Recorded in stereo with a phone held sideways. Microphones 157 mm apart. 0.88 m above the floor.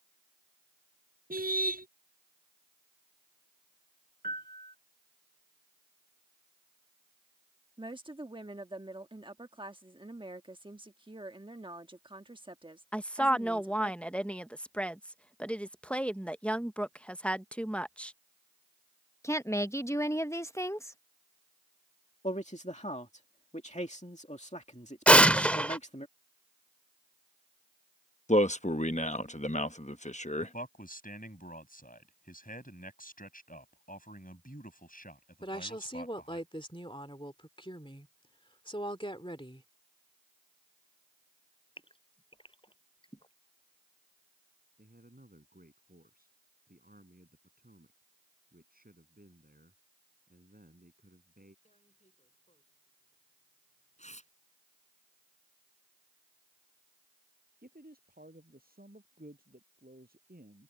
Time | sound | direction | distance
1.3 | a car horn | 75° right (ahead or behind) | ?
4.2 | a piano | 85° right | ?
7.8 | a woman speaking | 35° right (ahead or behind) | ?
12.9 | a woman speaking | 10° left (ahead or behind) | ?
19.2 | a woman speaking | 20° left (ahead or behind) | ?
22.2 | a man speaking | 50° left (ahead or behind) | ?
25.1 | an explosion | 10° left (ahead or behind) | ?
28.3 | a man speaking | 55° left (ahead or behind) | ?
30.4 | a man speaking | 70° left (ahead or behind) | ?
35.4 | a woman speaking | 35° left (ahead or behind) | ?
41.8 | a gasp | 35° left (ahead or behind) | ?
44.8 | a man speaking | 85° right | ?
51.6 | tearing paper | 50° left (ahead or behind) | ?
57.6 | a man speaking | 85° right | ?